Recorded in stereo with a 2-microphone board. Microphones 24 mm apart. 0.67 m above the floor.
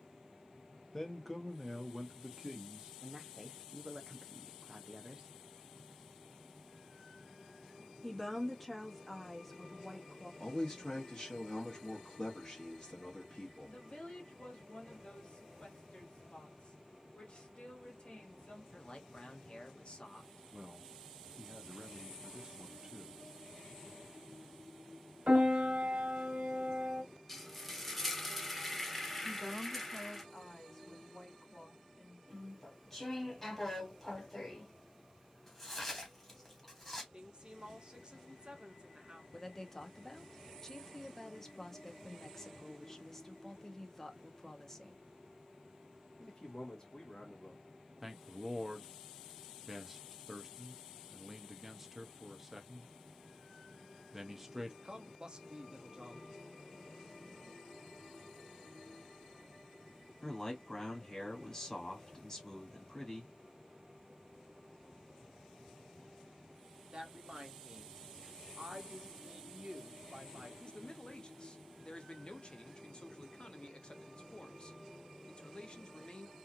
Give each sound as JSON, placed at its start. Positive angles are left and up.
{"t": 0.9, "sound": "a man speaking", "side_deg": 20, "distance_m": 0.7}
{"t": 3.0, "sound": "a man speaking", "side_deg": -25, "distance_m": 0.6}
{"t": 8.0, "sound": "a woman speaking", "side_deg": 5, "distance_m": 0.6}
{"t": 10.4, "sound": "a man speaking", "side_deg": 40, "distance_m": 0.8}
{"t": 13.7, "sound": "a woman speaking", "side_deg": 45, "distance_m": 1.5}
{"t": 18.7, "sound": "a man speaking", "side_deg": 45, "distance_m": 0.9}
{"t": 20.5, "sound": "a man speaking", "side_deg": -30, "distance_m": 0.6}
{"t": 25.3, "sound": "a piano", "side_deg": -75, "distance_m": 1.2}
{"t": 27.3, "sound": "frying", "side_deg": 5, "distance_m": 0.8}
{"t": 29.2, "sound": "a woman speaking", "side_deg": 15, "distance_m": 1.6}
{"t": 32.3, "sound": "chewing", "side_deg": 10, "distance_m": 1.3}
{"t": 37.1, "sound": "a woman speaking", "side_deg": -35, "distance_m": 0.8}
{"t": 39.3, "sound": "a woman speaking", "side_deg": 20, "distance_m": 0.6}
{"t": 46.2, "sound": "a man speaking", "side_deg": 30, "distance_m": 1.0}
{"t": 48.0, "sound": "a man speaking", "side_deg": -5, "distance_m": 0.5}
{"t": 54.8, "sound": "a man speaking", "side_deg": -30, "distance_m": 0.6}
{"t": 60.2, "sound": "a man speaking", "side_deg": 25, "distance_m": 1.8}
{"t": 66.9, "sound": "a woman speaking", "side_deg": -35, "distance_m": 0.9}
{"t": 70.6, "sound": "a man speaking", "side_deg": 40, "distance_m": 0.7}